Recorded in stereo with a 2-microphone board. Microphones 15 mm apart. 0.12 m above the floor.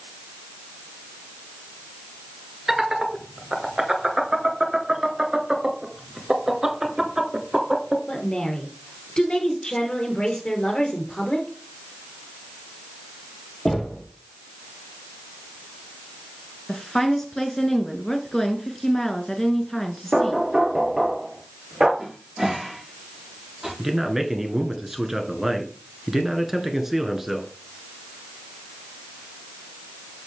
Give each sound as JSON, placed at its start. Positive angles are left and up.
{"t": 2.7, "sound": "laughter", "side_deg": -40, "distance_m": 1.4}
{"t": 8.1, "sound": "a woman speaking", "side_deg": 60, "distance_m": 2.5}
{"t": 13.7, "sound": "knocking", "side_deg": 20, "distance_m": 3.0}
{"t": 16.7, "sound": "a woman speaking", "side_deg": 20, "distance_m": 1.3}
{"t": 20.1, "sound": "knocking", "side_deg": -55, "distance_m": 2.5}
{"t": 22.0, "sound": "a cupboard door", "side_deg": -35, "distance_m": 5.0}
{"t": 23.8, "sound": "a man speaking", "side_deg": -25, "distance_m": 1.3}